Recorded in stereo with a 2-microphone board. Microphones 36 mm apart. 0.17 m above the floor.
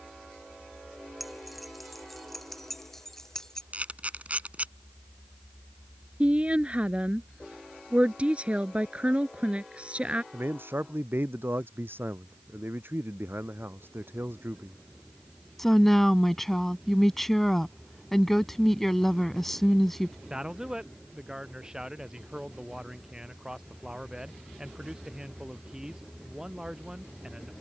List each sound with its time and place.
1.2 s keys jangling: centre (ahead or behind); by 3.6 s 15° left (ahead or behind)
3.7 s a camera shutter: 40° right (ahead or behind)
6.2 s a woman speaking: 35° right (ahead or behind)
10.3 s a man speaking: 75° right (ahead or behind)
15.6 s a woman speaking: 5° left (ahead or behind)
20.3 s a man speaking: 20° right (ahead or behind)